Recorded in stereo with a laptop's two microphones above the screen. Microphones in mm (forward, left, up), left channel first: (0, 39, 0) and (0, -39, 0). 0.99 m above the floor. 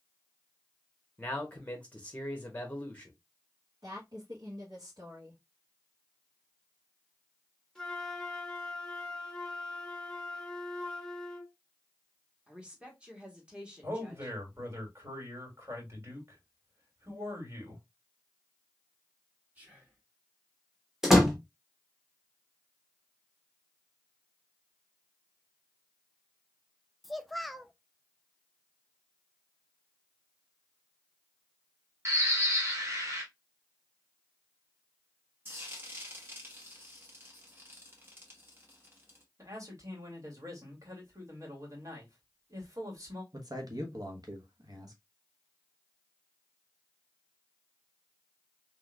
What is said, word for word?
Now commenced a series of evolution. That is the end of this story. I respect your hesitation, Oh Judge. There, brother courier, cried the Duke. Who are you? To ascertain when it has risen, cut it through the middle with a knife. If full of small... What side do you belong to? I asked.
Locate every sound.
1.2 s a man speaking: 20° left (ahead or behind), 1.0 m
3.8 s a woman speaking: 60° right (ahead or behind), 1.4 m
7.8 s a flute: 10° left (ahead or behind), 1.6 m
12.5 s a woman speaking: 15° right (ahead or behind), 1.1 m
13.8 s a man speaking: 40° right (ahead or behind), 2.5 m
19.6 s whispering: 20° right (ahead or behind), 1.4 m
21.0 s a door slam: 5° right (ahead or behind), 0.9 m
27.0 s a child speaking: centre (ahead or behind), 0.6 m
32.0 s a bird: 40° right (ahead or behind), 1.1 m
35.5 s frying: 30° right (ahead or behind), 1.5 m
39.4 s a man speaking: 45° right (ahead or behind), 2 m
43.3 s a man speaking: 55° right (ahead or behind), 1.0 m